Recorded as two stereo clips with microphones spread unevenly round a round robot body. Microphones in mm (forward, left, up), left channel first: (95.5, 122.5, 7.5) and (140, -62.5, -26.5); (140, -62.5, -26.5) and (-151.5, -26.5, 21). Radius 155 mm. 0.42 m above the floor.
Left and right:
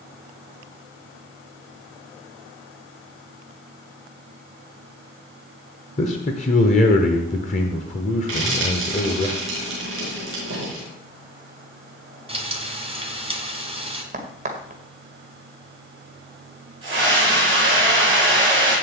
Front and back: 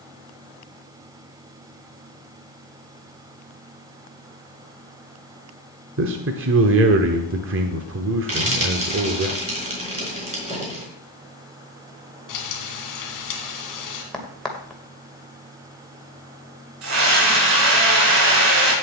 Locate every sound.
6.0 s a man speaking: 150° left, 0.9 m
8.3 s frying: 120° right, 5 m
12.3 s frying: 15° right, 2.5 m
14.1 s a crack: 85° right, 1.9 m
16.8 s a scream: 150° right, 6 m